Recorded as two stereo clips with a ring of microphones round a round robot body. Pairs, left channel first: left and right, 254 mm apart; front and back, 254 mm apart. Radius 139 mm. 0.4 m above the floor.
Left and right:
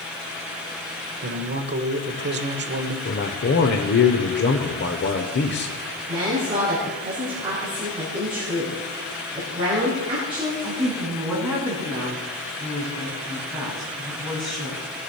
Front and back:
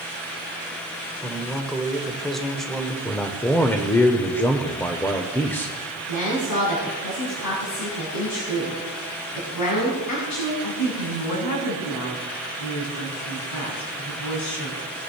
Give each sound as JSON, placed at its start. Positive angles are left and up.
{"t": 1.2, "sound": "a man speaking", "azimuth_deg": -90, "distance_m": 1.2}
{"t": 3.0, "sound": "a man speaking", "azimuth_deg": 80, "distance_m": 1.0}
{"t": 6.1, "sound": "a woman speaking", "azimuth_deg": -15, "distance_m": 4.0}
{"t": 10.6, "sound": "a woman speaking", "azimuth_deg": 0, "distance_m": 5.0}